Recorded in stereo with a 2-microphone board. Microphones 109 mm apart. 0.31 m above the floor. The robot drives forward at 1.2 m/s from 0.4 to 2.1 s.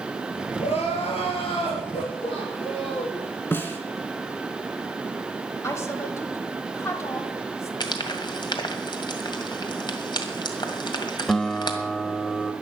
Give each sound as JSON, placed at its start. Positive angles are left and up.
{"t": 0.6, "sound": "crying", "side_deg": 75, "distance_m": 5.0}
{"t": 3.5, "sound": "a snare drum", "side_deg": 20, "distance_m": 2.0}
{"t": 5.6, "sound": "a woman speaking", "side_deg": 30, "distance_m": 1.8}
{"t": 7.8, "sound": "frying", "side_deg": 45, "distance_m": 1.9}
{"t": 11.3, "sound": "a guitar", "side_deg": 5, "distance_m": 0.6}